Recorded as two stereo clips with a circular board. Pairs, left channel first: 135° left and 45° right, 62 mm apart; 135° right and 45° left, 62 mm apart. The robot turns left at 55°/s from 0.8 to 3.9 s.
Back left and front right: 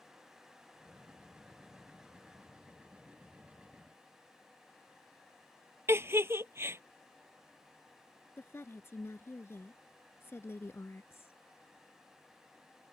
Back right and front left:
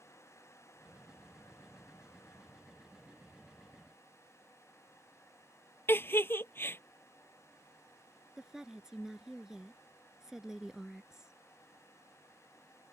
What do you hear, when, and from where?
5.9 s a giggle: 85° right
8.4 s a woman speaking: 125° left